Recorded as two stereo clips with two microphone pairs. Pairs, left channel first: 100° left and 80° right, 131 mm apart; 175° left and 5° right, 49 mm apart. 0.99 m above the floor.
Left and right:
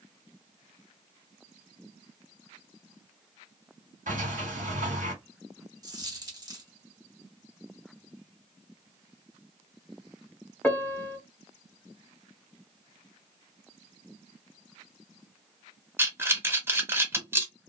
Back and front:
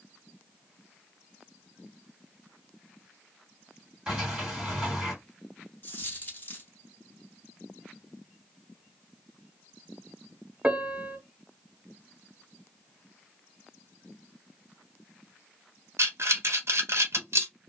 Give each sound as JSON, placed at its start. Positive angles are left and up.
{"t": 4.1, "sound": "a sliding door", "azimuth_deg": -80, "distance_m": 1.6}
{"t": 5.8, "sound": "a dropped coin", "azimuth_deg": -140, "distance_m": 0.9}
{"t": 10.6, "sound": "a piano", "azimuth_deg": 40, "distance_m": 0.6}
{"t": 16.0, "sound": "breathing", "azimuth_deg": -10, "distance_m": 0.7}